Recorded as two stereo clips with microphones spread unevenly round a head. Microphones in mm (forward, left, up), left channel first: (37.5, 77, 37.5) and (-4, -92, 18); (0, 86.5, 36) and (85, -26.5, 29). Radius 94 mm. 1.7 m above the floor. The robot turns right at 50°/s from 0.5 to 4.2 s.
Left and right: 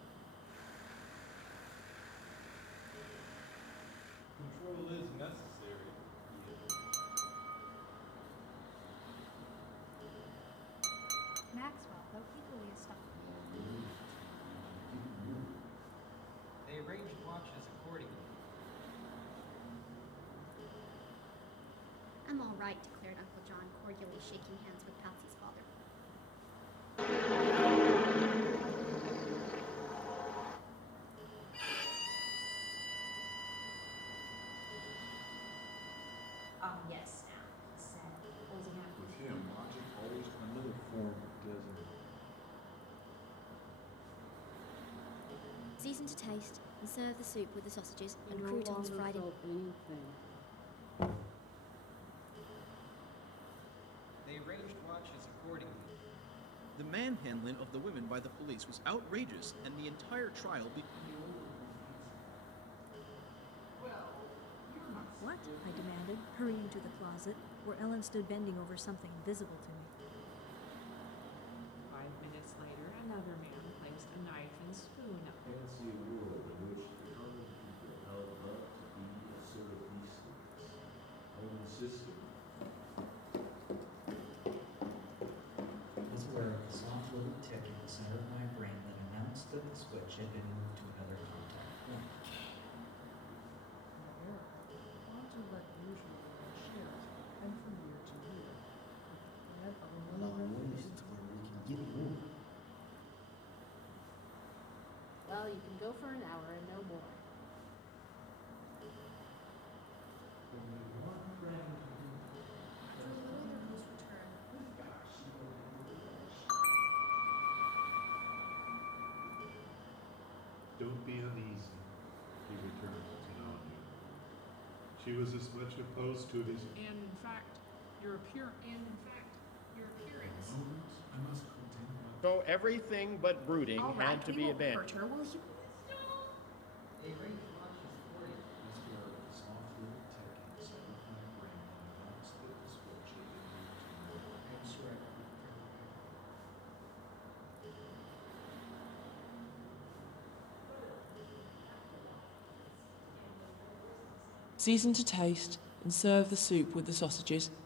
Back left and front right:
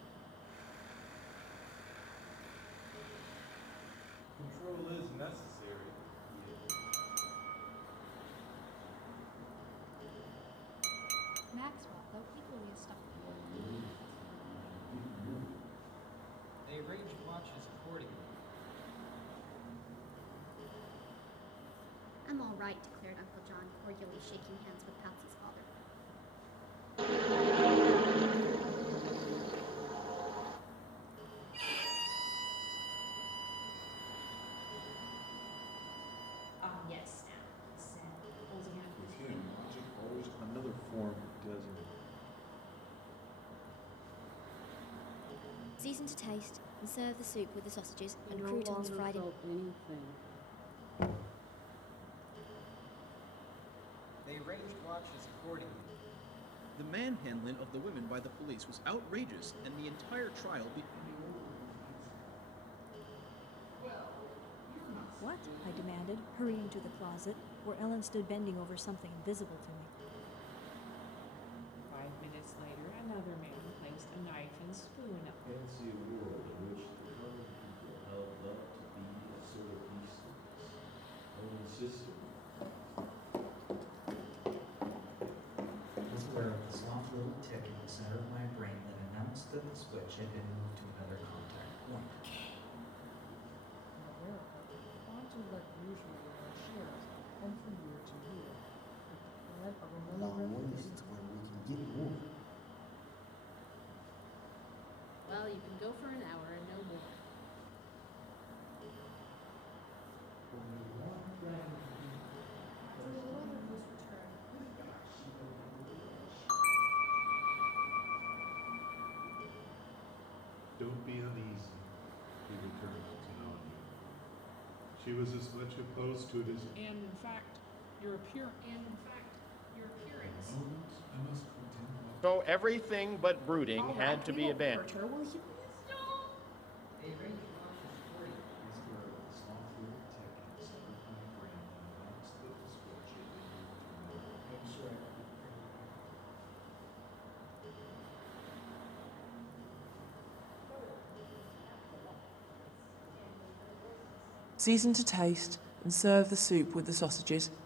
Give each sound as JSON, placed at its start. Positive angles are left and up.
{"t": 4.3, "sound": "a man speaking", "azimuth_deg": 15, "distance_m": 4.0}
{"t": 6.7, "sound": "a clink", "azimuth_deg": -35, "distance_m": 0.8}
{"t": 11.5, "sound": "a woman speaking", "azimuth_deg": 0, "distance_m": 1.7}
{"t": 13.1, "sound": "a man speaking", "azimuth_deg": -130, "distance_m": 8.0}
{"t": 16.6, "sound": "a man speaking", "azimuth_deg": -5, "distance_m": 5.5}
{"t": 22.2, "sound": "a woman speaking", "azimuth_deg": -75, "distance_m": 1.4}
{"t": 27.0, "sound": "a whoosh", "azimuth_deg": 0, "distance_m": 1.5}
{"t": 31.5, "sound": "a violin", "azimuth_deg": -5, "distance_m": 8.5}
{"t": 36.6, "sound": "a woman speaking", "azimuth_deg": 180, "distance_m": 5.0}
{"t": 39.0, "sound": "a man speaking", "azimuth_deg": 175, "distance_m": 6.0}
{"t": 40.4, "sound": "a man speaking", "azimuth_deg": 35, "distance_m": 1.8}
{"t": 45.8, "sound": "a woman speaking", "azimuth_deg": 105, "distance_m": 0.6}
{"t": 48.2, "sound": "a woman speaking", "azimuth_deg": 10, "distance_m": 1.6}
{"t": 51.0, "sound": "knocking", "azimuth_deg": 130, "distance_m": 0.9}
{"t": 54.2, "sound": "a man speaking", "azimuth_deg": 60, "distance_m": 4.0}
{"t": 56.8, "sound": "a man speaking", "azimuth_deg": -80, "distance_m": 0.7}
{"t": 60.9, "sound": "a woman speaking", "azimuth_deg": -25, "distance_m": 7.0}
{"t": 65.2, "sound": "a woman speaking", "azimuth_deg": 90, "distance_m": 0.6}
{"t": 71.9, "sound": "a woman speaking", "azimuth_deg": 90, "distance_m": 1.6}
{"t": 75.5, "sound": "a man speaking", "azimuth_deg": -30, "distance_m": 9.5}
{"t": 82.2, "sound": "running footsteps", "azimuth_deg": 80, "distance_m": 4.0}
{"t": 86.1, "sound": "a man speaking", "azimuth_deg": -60, "distance_m": 8.5}
{"t": 92.2, "sound": "whispering", "azimuth_deg": 100, "distance_m": 5.5}
{"t": 94.0, "sound": "a woman speaking", "azimuth_deg": 65, "distance_m": 1.6}
{"t": 100.1, "sound": "a man speaking", "azimuth_deg": 60, "distance_m": 4.5}
{"t": 105.3, "sound": "a woman speaking", "azimuth_deg": 150, "distance_m": 1.3}
{"t": 110.5, "sound": "a man speaking", "azimuth_deg": -100, "distance_m": 5.5}
{"t": 112.9, "sound": "a woman speaking", "azimuth_deg": -125, "distance_m": 4.5}
{"t": 114.5, "sound": "a man speaking", "azimuth_deg": 160, "distance_m": 9.0}
{"t": 116.5, "sound": "a bell", "azimuth_deg": 95, "distance_m": 5.0}
{"t": 120.8, "sound": "a man speaking", "azimuth_deg": -70, "distance_m": 1.9}
{"t": 126.8, "sound": "a woman speaking", "azimuth_deg": 80, "distance_m": 1.1}
{"t": 128.6, "sound": "a woman speaking", "azimuth_deg": -70, "distance_m": 7.5}
{"t": 130.2, "sound": "a man speaking", "azimuth_deg": -95, "distance_m": 7.5}
{"t": 132.2, "sound": "a man speaking", "azimuth_deg": 35, "distance_m": 0.9}
{"t": 133.8, "sound": "a woman speaking", "azimuth_deg": -105, "distance_m": 1.8}
{"t": 135.5, "sound": "crying", "azimuth_deg": 35, "distance_m": 5.5}
{"t": 137.0, "sound": "a man speaking", "azimuth_deg": -40, "distance_m": 8.0}
{"t": 138.6, "sound": "a man speaking", "azimuth_deg": -165, "distance_m": 5.5}
{"t": 144.4, "sound": "a man speaking", "azimuth_deg": -135, "distance_m": 6.0}
{"t": 150.6, "sound": "a man speaking", "azimuth_deg": -130, "distance_m": 4.0}
{"t": 154.6, "sound": "a woman speaking", "azimuth_deg": 20, "distance_m": 0.6}